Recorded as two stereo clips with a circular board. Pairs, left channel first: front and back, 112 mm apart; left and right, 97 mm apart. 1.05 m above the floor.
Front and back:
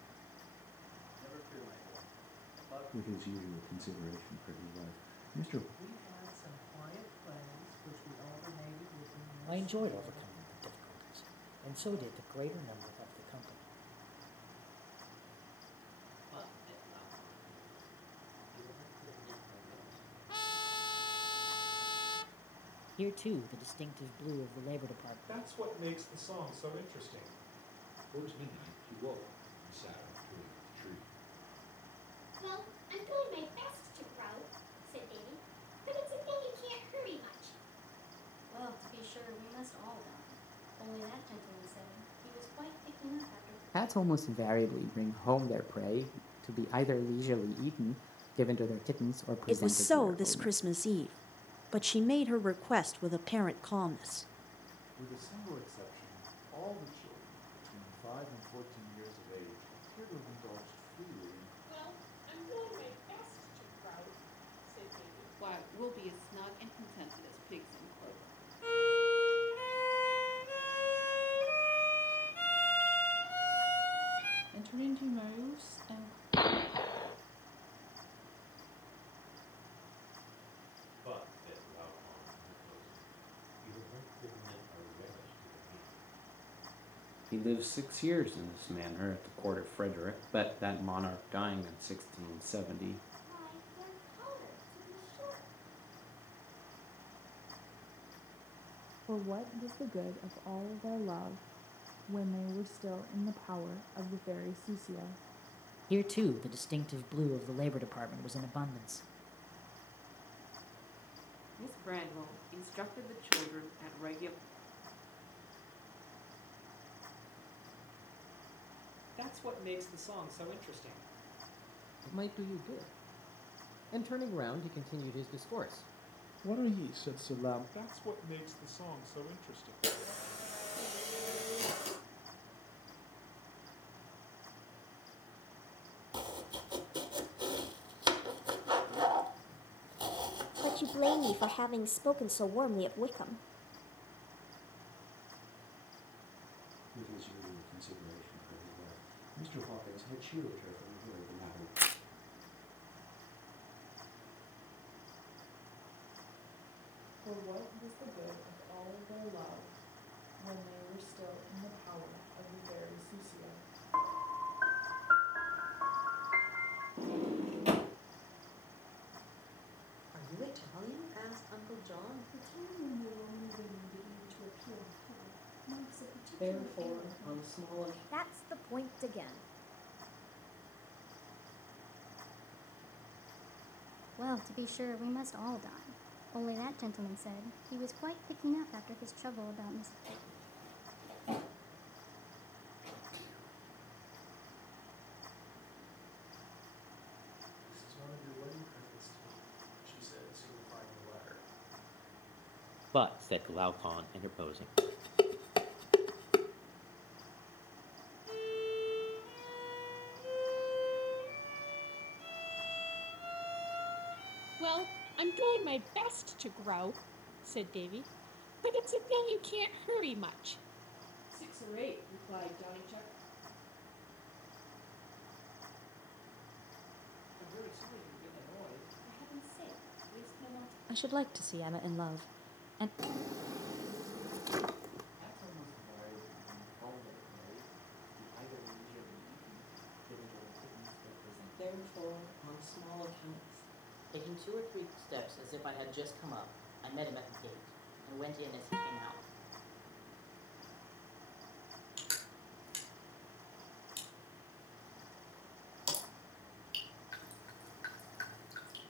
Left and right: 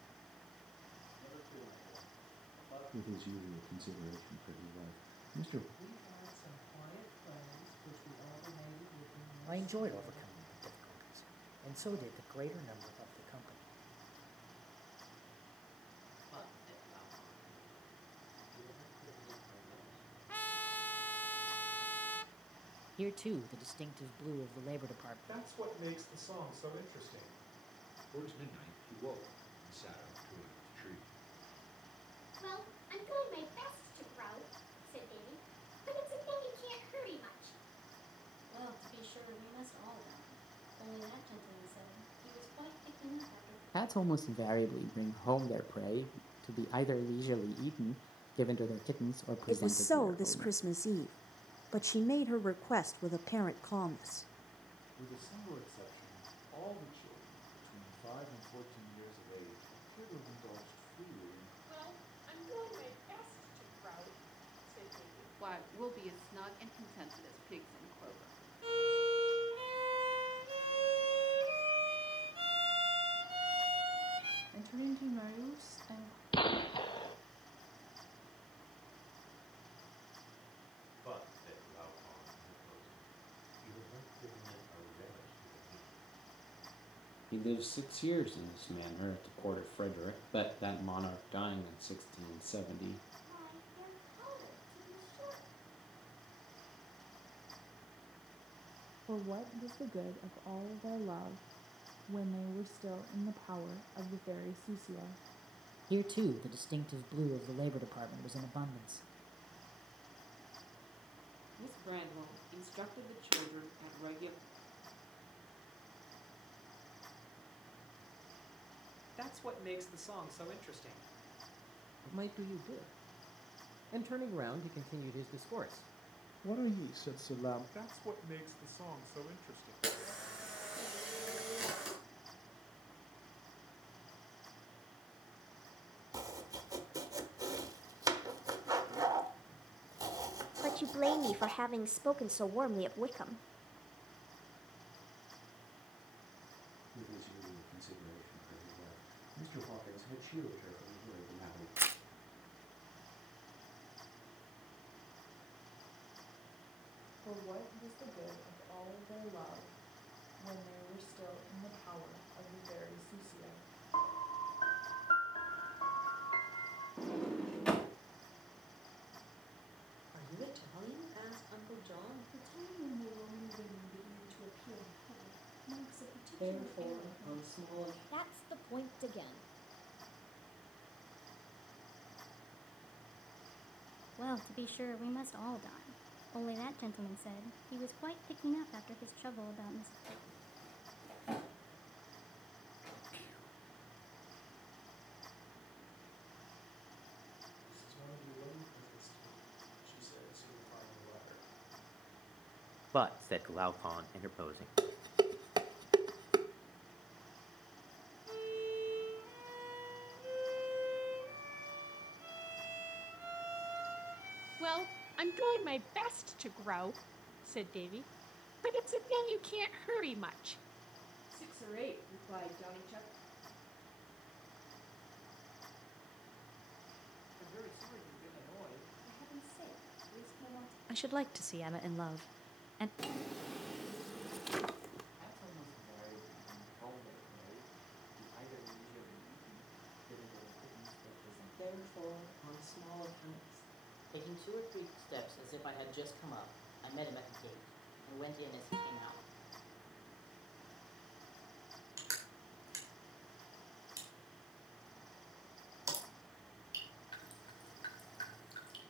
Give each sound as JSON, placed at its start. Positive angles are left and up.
{"t": 1.2, "sound": "a man speaking", "azimuth_deg": 90, "distance_m": 4.5}
{"t": 2.9, "sound": "a man speaking", "azimuth_deg": -65, "distance_m": 1.2}
{"t": 5.7, "sound": "a woman speaking", "azimuth_deg": 70, "distance_m": 5.0}
{"t": 9.5, "sound": "a man speaking", "azimuth_deg": -145, "distance_m": 1.1}
{"t": 16.3, "sound": "a man speaking", "azimuth_deg": -170, "distance_m": 7.0}
{"t": 20.3, "sound": "a trumpet", "azimuth_deg": 25, "distance_m": 0.6}
{"t": 23.0, "sound": "a man speaking", "azimuth_deg": -5, "distance_m": 0.7}
{"t": 25.3, "sound": "a man speaking", "azimuth_deg": -135, "distance_m": 4.5}
{"t": 28.1, "sound": "a man speaking", "azimuth_deg": 180, "distance_m": 4.0}
{"t": 32.4, "sound": "a woman speaking", "azimuth_deg": 165, "distance_m": 5.0}
{"t": 38.5, "sound": "a woman speaking", "azimuth_deg": -115, "distance_m": 5.0}
{"t": 43.7, "sound": "a man speaking", "azimuth_deg": 55, "distance_m": 0.9}
{"t": 49.5, "sound": "a woman speaking", "azimuth_deg": 95, "distance_m": 0.6}
{"t": 55.0, "sound": "a man speaking", "azimuth_deg": 55, "distance_m": 3.5}
{"t": 61.7, "sound": "a woman speaking", "azimuth_deg": -10, "distance_m": 5.0}
{"t": 65.4, "sound": "a woman speaking", "azimuth_deg": -10, "distance_m": 1.9}
{"t": 68.6, "sound": "a violin", "azimuth_deg": -75, "distance_m": 1.6}
{"t": 74.5, "sound": "a woman speaking", "azimuth_deg": -140, "distance_m": 1.8}
{"t": 76.3, "sound": "a gunshot", "azimuth_deg": 55, "distance_m": 0.9}
{"t": 81.0, "sound": "a man speaking", "azimuth_deg": 170, "distance_m": 6.5}
{"t": 87.3, "sound": "a man speaking", "azimuth_deg": 105, "distance_m": 1.3}
{"t": 93.2, "sound": "a woman speaking", "azimuth_deg": -130, "distance_m": 3.5}
{"t": 99.1, "sound": "a woman speaking", "azimuth_deg": -130, "distance_m": 0.7}
{"t": 105.9, "sound": "a man speaking", "azimuth_deg": -90, "distance_m": 1.0}
{"t": 111.6, "sound": "a woman speaking", "azimuth_deg": -75, "distance_m": 1.9}
{"t": 113.3, "sound": "breaking glass", "azimuth_deg": -105, "distance_m": 1.6}
{"t": 119.2, "sound": "a man speaking", "azimuth_deg": -175, "distance_m": 2.5}
{"t": 122.0, "sound": "a man speaking", "azimuth_deg": -45, "distance_m": 0.9}
{"t": 126.4, "sound": "a man speaking", "azimuth_deg": 45, "distance_m": 1.2}
{"t": 127.7, "sound": "a man speaking", "azimuth_deg": -25, "distance_m": 1.5}
{"t": 129.8, "sound": "a camera shutter", "azimuth_deg": -175, "distance_m": 5.5}
{"t": 136.1, "sound": "chopping", "azimuth_deg": -135, "distance_m": 1.2}
{"t": 140.6, "sound": "a woman speaking", "azimuth_deg": -10, "distance_m": 0.8}
{"t": 146.9, "sound": "a man speaking", "azimuth_deg": -145, "distance_m": 5.0}
{"t": 151.8, "sound": "tearing paper", "azimuth_deg": -130, "distance_m": 0.7}
{"t": 157.2, "sound": "a woman speaking", "azimuth_deg": 170, "distance_m": 4.5}
{"t": 163.9, "sound": "a piano", "azimuth_deg": 110, "distance_m": 2.0}
{"t": 167.0, "sound": "a sliding door", "azimuth_deg": 175, "distance_m": 2.5}
{"t": 170.1, "sound": "a woman speaking", "azimuth_deg": -120, "distance_m": 3.5}
{"t": 172.3, "sound": "a woman speaking", "azimuth_deg": -15, "distance_m": 5.0}
{"t": 176.4, "sound": "a woman speaking", "azimuth_deg": -85, "distance_m": 4.0}
{"t": 178.1, "sound": "a woman speaking", "azimuth_deg": 70, "distance_m": 1.2}
{"t": 184.2, "sound": "a woman speaking", "azimuth_deg": 145, "distance_m": 0.8}
{"t": 190.0, "sound": "a drawer", "azimuth_deg": -175, "distance_m": 7.0}
{"t": 193.1, "sound": "whispering", "azimuth_deg": 150, "distance_m": 0.9}
{"t": 197.7, "sound": "a man speaking", "azimuth_deg": 80, "distance_m": 6.0}
{"t": 202.9, "sound": "a man speaking", "azimuth_deg": -155, "distance_m": 0.7}
{"t": 204.8, "sound": "dishes clattering", "azimuth_deg": -45, "distance_m": 0.6}
{"t": 208.3, "sound": "a violin", "azimuth_deg": -155, "distance_m": 4.5}
{"t": 214.6, "sound": "a woman speaking", "azimuth_deg": -170, "distance_m": 0.6}
{"t": 221.3, "sound": "a woman speaking", "azimuth_deg": 0, "distance_m": 3.0}
{"t": 227.4, "sound": "a man speaking", "azimuth_deg": 20, "distance_m": 4.0}
{"t": 229.1, "sound": "a woman speaking", "azimuth_deg": 30, "distance_m": 3.0}
{"t": 230.9, "sound": "a woman speaking", "azimuth_deg": -175, "distance_m": 0.7}
{"t": 233.0, "sound": "a drawer", "azimuth_deg": 180, "distance_m": 0.7}
{"t": 235.2, "sound": "a man speaking", "azimuth_deg": 180, "distance_m": 7.0}
{"t": 241.6, "sound": "a woman speaking", "azimuth_deg": 35, "distance_m": 3.5}
{"t": 244.1, "sound": "a man speaking", "azimuth_deg": 130, "distance_m": 2.5}
{"t": 248.7, "sound": "a guitar", "azimuth_deg": -105, "distance_m": 0.6}
{"t": 252.0, "sound": "crushing", "azimuth_deg": -145, "distance_m": 4.0}
{"t": 257.1, "sound": "dripping", "azimuth_deg": 60, "distance_m": 3.0}